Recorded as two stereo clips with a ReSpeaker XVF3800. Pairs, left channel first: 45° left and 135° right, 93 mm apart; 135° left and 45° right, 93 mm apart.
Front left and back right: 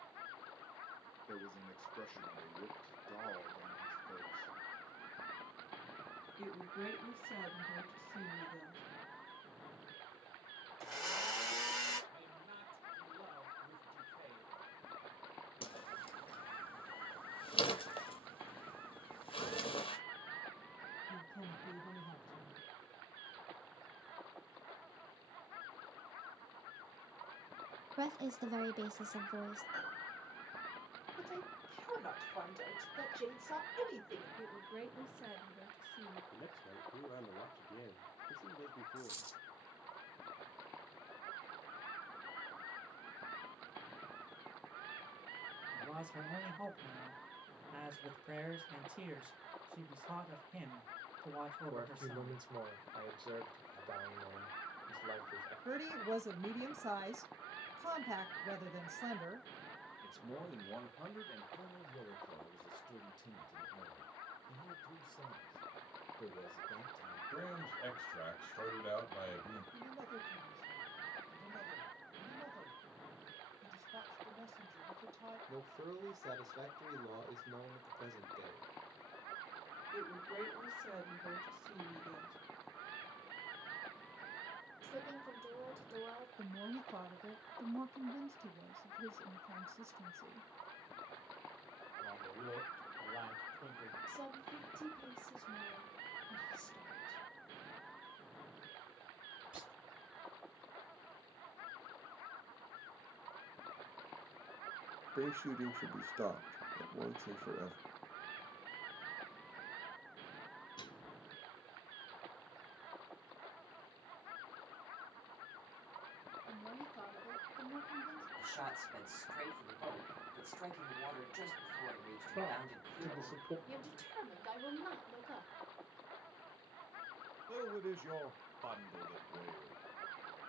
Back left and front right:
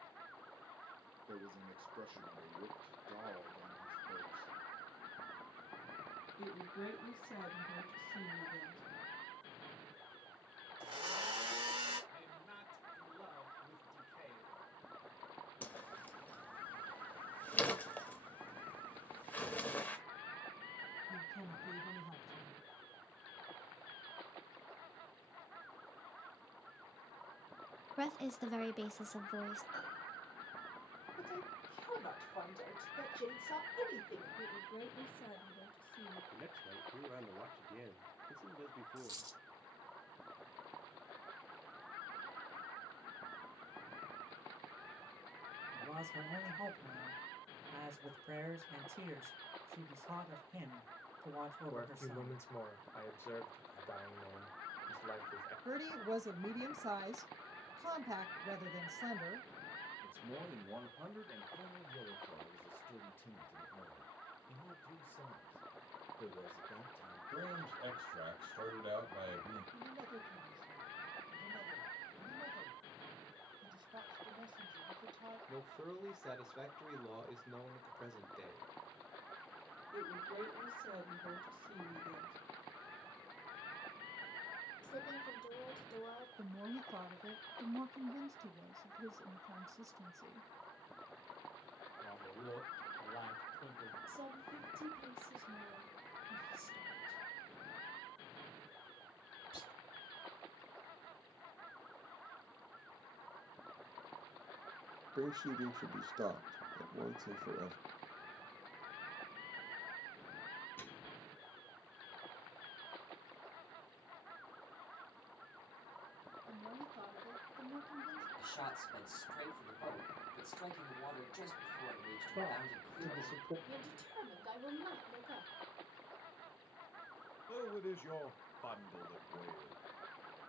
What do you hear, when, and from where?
1.3 s a man speaking: 35° right, 1.2 m
6.4 s a woman speaking: 120° left, 1.8 m
10.8 s a blender: 45° right, 2.5 m
12.1 s a man speaking: 130° right, 0.9 m
15.6 s a whoosh: 65° left, 0.6 m
21.1 s a woman speaking: 45° left, 1.1 m
28.0 s a woman speaking: 135° right, 0.6 m
29.7 s a piano: 160° left, 2 m
31.2 s a woman speaking: 130° left, 2.0 m
34.4 s a woman speaking: 145° left, 0.9 m
36.3 s a man speaking: 25° left, 0.5 m
39.0 s a dropped coin: 80° right, 1.2 m
45.7 s a man speaking: 70° right, 1.0 m
51.7 s a man speaking: 165° right, 1.0 m
55.6 s a woman speaking: 85° right, 0.6 m
60.0 s a man speaking: 45° right, 0.8 m
61.5 s a man speaking: 75° left, 0.7 m
67.3 s a man speaking: 30° right, 2 m
69.7 s a woman speaking: 80° right, 1.3 m
75.5 s a man speaking: 125° right, 1.0 m
79.9 s a woman speaking: 55° right, 1.8 m
84.8 s a woman speaking: 160° left, 3 m
86.4 s a woman speaking: 85° right, 0.8 m
92.0 s a man speaking: 160° left, 1.7 m
94.1 s a woman speaking: 35° right, 1.9 m
99.5 s a clunk: 150° left, 3 m
105.2 s a man speaking: 75° right, 0.6 m
110.8 s a microwave: 70° left, 0.5 m
116.5 s a woman speaking: 25° right, 1.8 m
118.4 s a man speaking: 155° left, 3 m
122.3 s a woman speaking: 60° right, 2.5 m
123.7 s a woman speaking: 55° right, 2 m
127.5 s a man speaking: straight behind, 0.5 m